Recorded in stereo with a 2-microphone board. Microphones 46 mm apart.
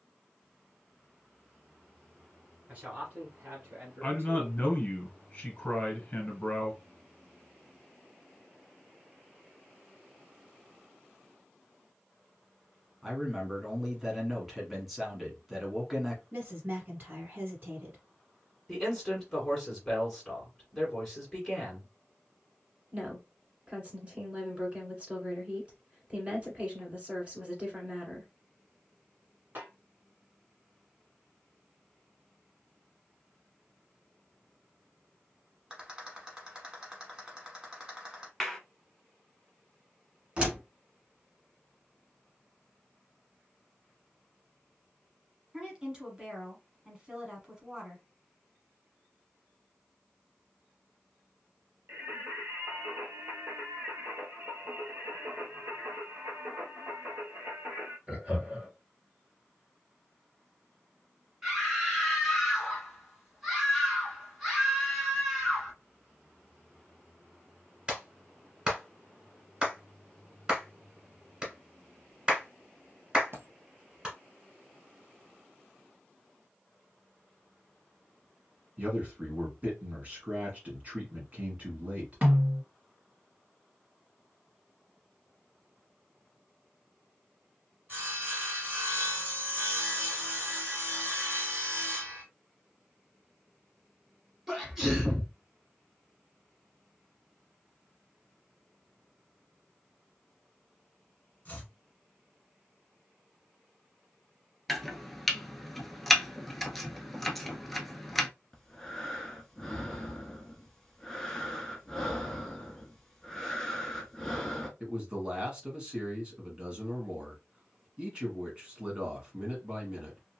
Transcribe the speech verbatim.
I shall often have to advert I do not to... know you, she cried, hand to brow. I remembered only that a note had been sounded, that awoke an echo. Missus McIntyre hesitated. The instant the horses' bells stopped, their voices began. No, Constantine Levin broke in with still greater heat. The emancipation of the serfs was a different matter. Turn it into a barrel and fill it up with water. The other three were bitten or scratched, and treatment came too late. It was the last of a series of a dozen or more, each of which slid off minute by minute,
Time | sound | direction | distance
2.7 | a man speaking | 30° right (ahead or behind) | 1.6 m
4.0 | a man speaking | 25° left (ahead or behind) | 1.1 m
13.0 | a man speaking | 5° right (ahead or behind) | 1.2 m
16.3 | a woman speaking | 40° right (ahead or behind) | 1.7 m
18.7 | a man speaking | centre (ahead or behind) | 1.6 m
22.9 | a woman speaking | 25° right (ahead or behind) | 1.5 m
29.6 | a snare drum | 45° right (ahead or behind) | 1.8 m
35.7 | a rattle | 20° right (ahead or behind) | 1.3 m
38.4 | a clap | centre (ahead or behind) | 1.0 m
40.4 | a door slam | 25° right (ahead or behind) | 1.2 m
45.5 | a woman speaking | 15° right (ahead or behind) | 1.1 m
51.9 | singing | 60° right (ahead or behind) | 1.0 m
58.1 | laughter | 25° right (ahead or behind) | 2 m
61.4 | a scream | 10° right (ahead or behind) | 1.6 m
67.9 | a clap | 20° right (ahead or behind) | 1.7 m
73.3 | a dropped coin | 55° right (ahead or behind) | 0.9 m
78.8 | a man speaking | 35° right (ahead or behind) | 1.4 m
82.2 | a snare drum | 30° right (ahead or behind) | 2 m
87.9 | sawing | 45° right (ahead or behind) | 2 m
94.5 | a sneeze | 10° right (ahead or behind) | 1.4 m
101.5 | chopping | 30° left (ahead or behind) | 1.5 m
104.7 | chopping | 5° left (ahead or behind) | 0.5 m
108.5 | breathing | 10° left (ahead or behind) | 0.8 m
114.8 | a man speaking | 20° right (ahead or behind) | 1.3 m